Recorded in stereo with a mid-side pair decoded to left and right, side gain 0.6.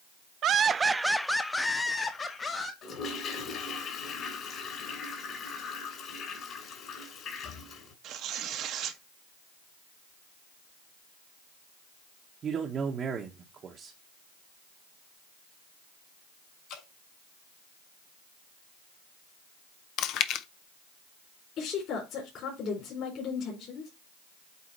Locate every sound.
0.4 s laughter: 55° right, 0.5 m; by 2.7 s 25° left, 1.7 m
2.8 s a toilet flushing: 50° left, 3 m
8.0 s tearing paper: 60° right, 1.0 m
12.4 s a man speaking: 45° right, 1.0 m
16.7 s dripping: 65° left, 3 m
20.0 s chewing: 60° left, 0.6 m
21.6 s a woman speaking: 55° left, 3.5 m